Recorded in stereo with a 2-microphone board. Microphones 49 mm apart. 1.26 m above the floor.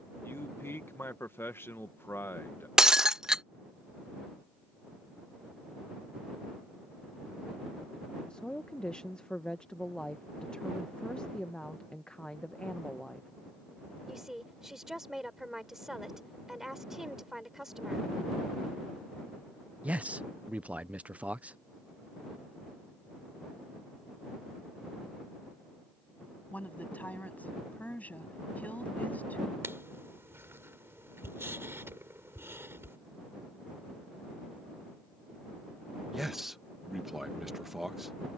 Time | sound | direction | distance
0.2 | a man speaking | 55° left (ahead or behind) | ?
2.8 | breaking glass | 15° right (ahead or behind) | ?
8.3 | a woman speaking | 20° left (ahead or behind) | ?
14.1 | a woman speaking | 5° right (ahead or behind) | ?
19.8 | a man speaking | 30° right (ahead or behind) | ?
26.5 | a woman speaking | 30° left (ahead or behind) | ?
29.6 | writing | 60° right (ahead or behind) | ?
36.1 | a man speaking | 5° right (ahead or behind) | ?